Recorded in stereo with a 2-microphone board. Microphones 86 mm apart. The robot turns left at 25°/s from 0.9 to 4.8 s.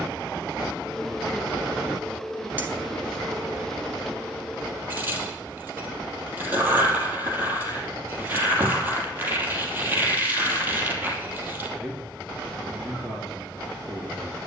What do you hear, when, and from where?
2.6 s keys jangling: 20° right (ahead or behind), 1.2 m
4.9 s a crack: 25° right (ahead or behind), 2.5 m
11.8 s a man speaking: 5° right (ahead or behind), 3 m